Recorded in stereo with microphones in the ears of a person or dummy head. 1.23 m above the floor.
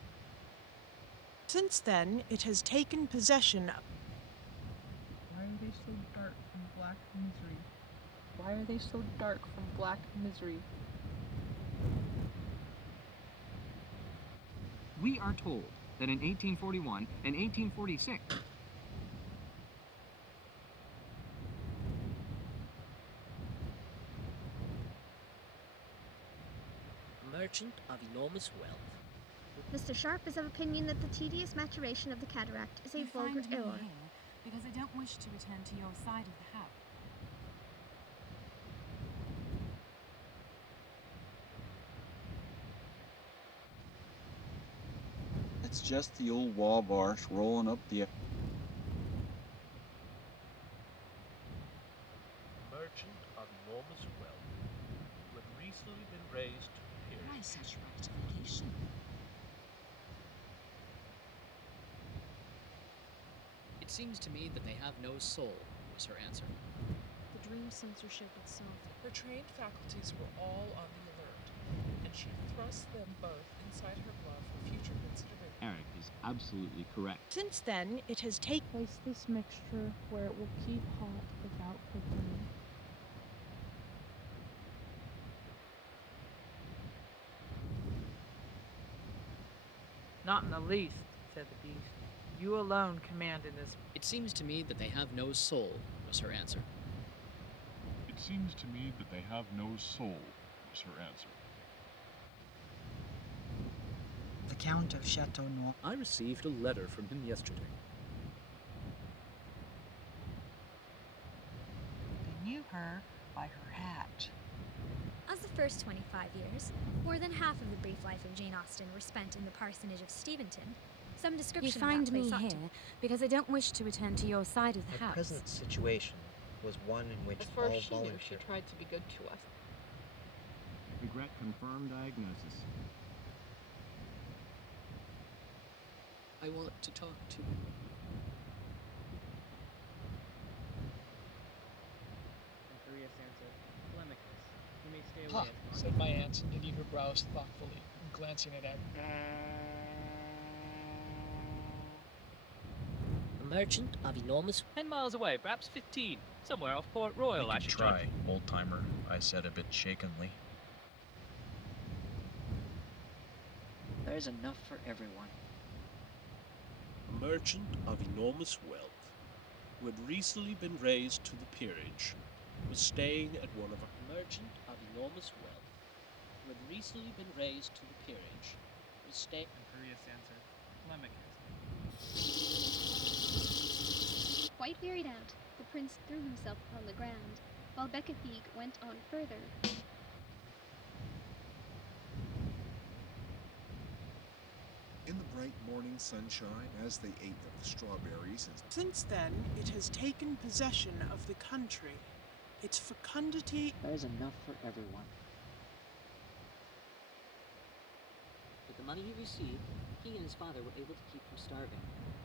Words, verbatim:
Since then, it has taken possession of... Why are they so dark from black misery? Why are they so dark from black misery? We are told that in eighteen forty-one and eighteen forty-six, merchant of enormous wealth. Mister Sharp is of opinion that the tedious maturation of the cataract is a vulgar error. Because I don't wish to return to your side of the house. It's just the old Wabash rolling up the... Merchant of enormous wealth, who had recently been raised to peerage. Why such ratification? It seems to me that they have no soul, was her answer. The dream censorship itself. Her trained faculties were all on the alert, and she thrust them both inside her glove for future consideration. Eric is absolutely correct. Since then, it has taken place this mixture where it will keep hot without cooking. Not in the least, said the beast. You alone command in this. It seems to me that they have no soul, was her answer. It seems to me that they have no soul, was her answer. The Count of Chateau Noir. I received a letter from him yesterday. They knew her by her hat. As the first twenty-five years, more than half of the brief life of Jane Austen were spent in the parsonage of Steventon, some description of that place. You find me here because I don't wish to return to your side of the house. The present situation was one in which all volunteers... As far as she knew, she tried to be good to us. Regret confirmed diagnosis. I want to talk to you. Imperious answer. Telemachus, you may stay away. Ha! Said my aunt, knitting her brows thoughtfully and glancing at Agnes. A merchant of enormous... Ten miles away, perhaps fifteen. Somewhere off Port Royal, we I should try, old-timer, I said a bit shakenly. There is enough for everyone. A merchant of enormous wealth, who had recently been raised to the peerage, was staying at one of our... Merchant of enormous wealth, who had recently been raised to the peerage, was staying... Imperious answer. Telemachus. Quite wearied out, the prince threw himself upon the ground, while Bécafigue went on further. In the bright morning sunshine, as they ate of the strawberries... And since then, it has taken possession of the country. Its fecundity... There is enough for everyone. With the money he received, he and his father were able to keep from starving.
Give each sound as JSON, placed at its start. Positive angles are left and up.
{"t": 1.5, "sound": "a woman speaking", "side_deg": -90}
{"t": 5.3, "sound": "a woman speaking", "side_deg": 85}
{"t": 8.4, "sound": "a woman speaking", "side_deg": -25}
{"t": 15.0, "sound": "a man speaking", "side_deg": 10}
{"t": 18.3, "sound": "a door slam", "side_deg": -25}
{"t": 27.2, "sound": "a man speaking", "side_deg": -65}
{"t": 29.7, "sound": "a woman speaking", "side_deg": -20}
{"t": 33.0, "sound": "a woman speaking", "side_deg": -45}
{"t": 45.6, "sound": "a man speaking", "side_deg": 20}
{"t": 52.6, "sound": "a man speaking", "side_deg": 10}
{"t": 57.2, "sound": "a woman speaking", "side_deg": 75}
{"t": 63.8, "sound": "a man speaking", "side_deg": -55}
{"t": 67.3, "sound": "a woman speaking", "side_deg": 75}
{"t": 69.0, "sound": "a woman speaking", "side_deg": -50}
{"t": 75.6, "sound": "a man speaking", "side_deg": 5}
{"t": 77.3, "sound": "a woman speaking", "side_deg": -5}
{"t": 78.7, "sound": "a woman speaking", "side_deg": -20}
{"t": 90.2, "sound": "a woman speaking", "side_deg": -10}
{"t": 94.0, "sound": "a man speaking", "side_deg": 45}
{"t": 98.1, "sound": "a man speaking", "side_deg": -5}
{"t": 104.4, "sound": "a man speaking", "side_deg": 85}
{"t": 105.8, "sound": "a man speaking", "side_deg": -15}
{"t": 112.2, "sound": "a woman speaking", "side_deg": 5}
{"t": 115.3, "sound": "a woman speaking", "side_deg": -65}
{"t": 121.6, "sound": "a woman speaking", "side_deg": -50}
{"t": 124.9, "sound": "a man speaking", "side_deg": 55}
{"t": 127.4, "sound": "a woman speaking", "side_deg": 40}
{"t": 131.0, "sound": "a man speaking", "side_deg": -45}
{"t": 136.4, "sound": "a woman speaking", "side_deg": -65}
{"t": 142.7, "sound": "a man speaking", "side_deg": -45}
{"t": 145.3, "sound": "a man speaking", "side_deg": 35}
{"t": 148.9, "sound": "a trumpet", "side_deg": 45}
{"t": 153.4, "sound": "a man speaking", "side_deg": -45}
{"t": 154.8, "sound": "a man speaking", "side_deg": 5}
{"t": 157.4, "sound": "a man speaking", "side_deg": 80}
{"t": 164.1, "sound": "a man speaking", "side_deg": 5}
{"t": 167.1, "sound": "a man speaking", "side_deg": -55}
{"t": 174.0, "sound": "a man speaking", "side_deg": 35}
{"t": 179.6, "sound": "a man speaking", "side_deg": -65}
{"t": 181.9, "sound": "a running tap", "side_deg": 25}
{"t": 184.6, "sound": "a woman speaking", "side_deg": 5}
{"t": 189.6, "sound": "a snare drum", "side_deg": 35}
{"t": 195.1, "sound": "a man speaking", "side_deg": -75}
{"t": 198.7, "sound": "a woman speaking", "side_deg": -90}
{"t": 203.8, "sound": "a man speaking", "side_deg": 20}
{"t": 208.7, "sound": "a man speaking", "side_deg": 30}